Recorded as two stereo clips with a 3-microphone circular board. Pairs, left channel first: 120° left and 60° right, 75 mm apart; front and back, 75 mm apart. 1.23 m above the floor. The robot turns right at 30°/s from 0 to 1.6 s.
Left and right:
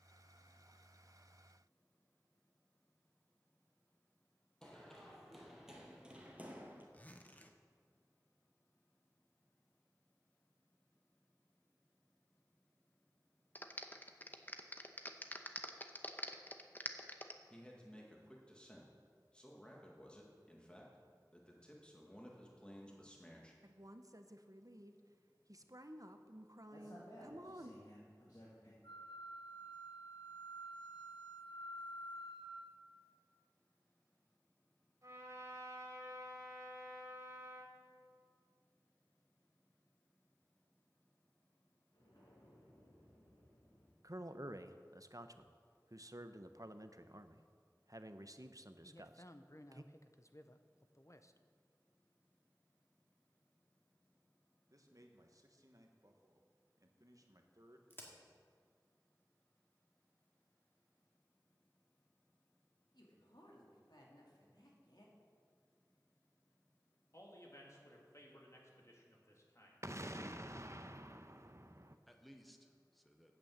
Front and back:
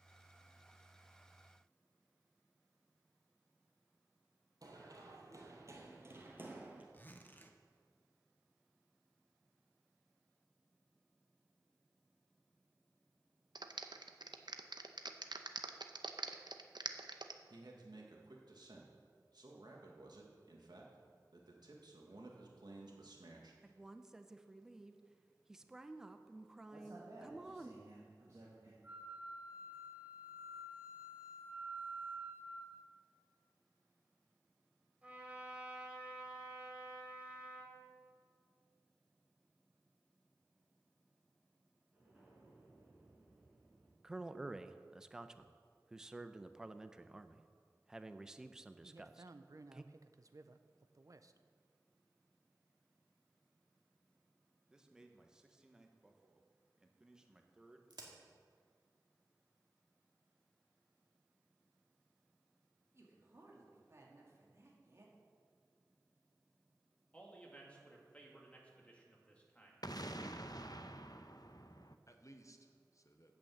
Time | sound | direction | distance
4.6 | running footsteps | 160° right | 2.5 m
6.9 | a zipper | 55° left | 0.8 m
13.6 | a clap | 175° right | 0.6 m
17.5 | a man speaking | 165° right | 1.9 m
23.6 | a woman speaking | 95° right | 0.7 m
26.7 | a man speaking | 140° left | 2 m
28.8 | a flute | 115° left | 1.4 m
35.0 | a trumpet | 105° right | 2.5 m
41.9 | an explosion | 115° left | 4 m
44.0 | a man speaking | 95° right | 0.5 m
48.8 | a man speaking | 155° left | 0.6 m
54.7 | a man speaking | 100° right | 1.1 m
57.9 | a crack | straight behind | 1.9 m
62.9 | a man speaking | 130° left | 2.5 m
67.1 | a man speaking | 75° left | 2 m
69.8 | an explosion | 15° right | 0.5 m
72.1 | a man speaking | 30° left | 1.0 m